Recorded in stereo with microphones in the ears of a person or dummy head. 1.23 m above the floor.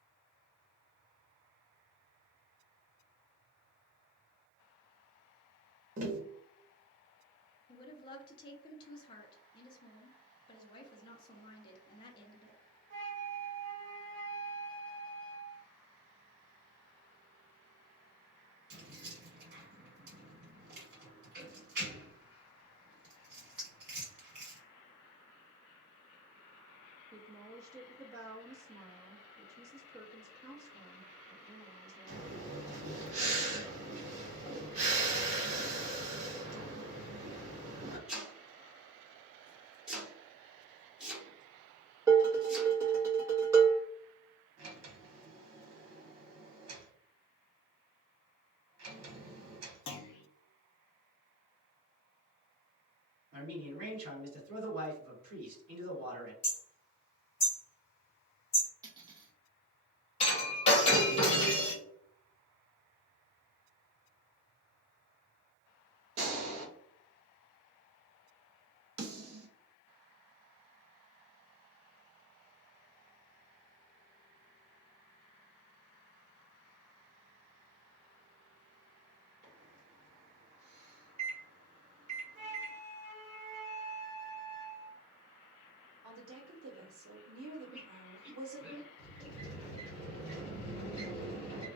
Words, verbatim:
He would have loved to take them to his heart and his home, but his wife was not so minded, and that ended it. He acknowledged it with a bow and a smile, which Missus Perkins pounced on and analyzed Armenian rain charm is to throw the wife of a priest into the water and on the deck of the vessel, near the bow, was a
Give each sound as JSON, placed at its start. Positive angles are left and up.
{"t": 6.0, "sound": "tapping", "side_deg": -35, "distance_m": 0.7}
{"t": 7.7, "sound": "a woman speaking", "side_deg": 25, "distance_m": 0.6}
{"t": 12.9, "sound": "a flute", "side_deg": -45, "distance_m": 0.7}
{"t": 18.7, "sound": "keys jangling", "side_deg": -55, "distance_m": 1.4}
{"t": 23.6, "sound": "a clink", "side_deg": -10, "distance_m": 1.0}
{"t": 27.1, "sound": "a woman speaking", "side_deg": -20, "distance_m": 1.0}
{"t": 32.1, "sound": "breathing", "side_deg": -45, "distance_m": 1.1}
{"t": 38.1, "sound": "chopping", "side_deg": -5, "distance_m": 1.2}
{"t": 42.1, "sound": "dishes clattering", "side_deg": -20, "distance_m": 0.9}
{"t": 44.6, "sound": "a sliding door", "side_deg": -85, "distance_m": 1.0}
{"t": 49.9, "sound": "a clunk", "side_deg": 75, "distance_m": 0.5}
{"t": 53.3, "sound": "a man speaking", "side_deg": -55, "distance_m": 1.4}
{"t": 56.4, "sound": "hammering", "side_deg": 10, "distance_m": 1.2}
{"t": 58.8, "sound": "cutlery clinking", "side_deg": -25, "distance_m": 0.7}
{"t": 60.2, "sound": "breaking glass", "side_deg": 30, "distance_m": 0.9}
{"t": 66.2, "sound": "a gunshot", "side_deg": -50, "distance_m": 1.2}
{"t": 69.0, "sound": "a snare drum", "side_deg": -60, "distance_m": 1.1}
{"t": 79.4, "sound": "a microwave", "side_deg": -45, "distance_m": 1.3}
{"t": 82.3, "sound": "a flute", "side_deg": -30, "distance_m": 0.7}
{"t": 86.0, "sound": "a woman speaking", "side_deg": -65, "distance_m": 0.8}
{"t": 87.7, "sound": "a squeak", "side_deg": -10, "distance_m": 1.4}
{"t": 89.0, "sound": "a sliding door", "side_deg": 15, "distance_m": 1.4}